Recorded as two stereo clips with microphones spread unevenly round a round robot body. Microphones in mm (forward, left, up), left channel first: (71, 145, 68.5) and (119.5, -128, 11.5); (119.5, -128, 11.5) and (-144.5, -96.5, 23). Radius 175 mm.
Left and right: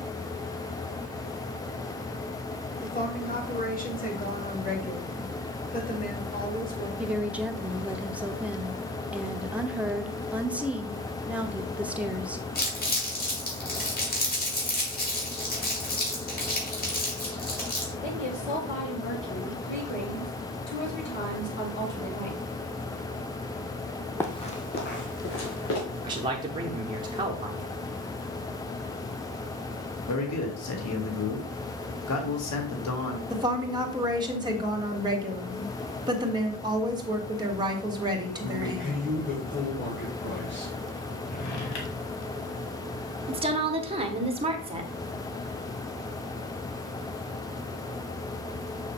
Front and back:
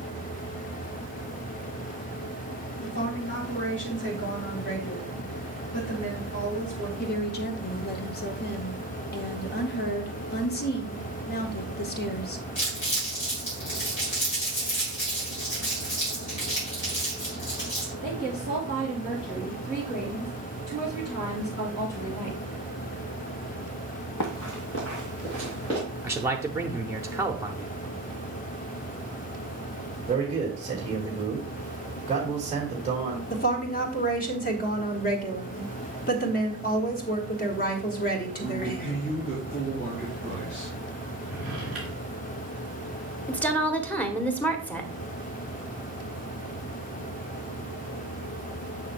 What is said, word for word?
The farming operations had gone on regularly, but the men always were. He very gently let himself in, and unheard, unseen, mounted the stairs. It gives sulfide and mercury three grains, two or three times on alternate night. I should like to bring him here to call upon you. Very good, said he in the mood. God will send the dawn. The farming operations had gone on regularly, but the men always worked with their rifles ready to their hand. Pay you the full market price. It's done all the time in the smart set.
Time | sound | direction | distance
2.8 | a woman speaking | 40° left | 3 m
7.0 | a woman speaking | 10° right | 0.9 m
12.6 | crumpling | 45° left | 3 m
18.0 | a woman speaking | 55° left | 5 m
24.2 | running footsteps | 25° left | 1.2 m
26.0 | a man speaking | 110° right | 0.8 m
30.1 | a man speaking | 110° left | 1.9 m
33.3 | a woman speaking | 30° right | 1.7 m
38.4 | a man speaking | 50° left | 2 m
41.2 | a drawer | 80° left | 2 m
43.3 | a woman speaking | 80° right | 1.2 m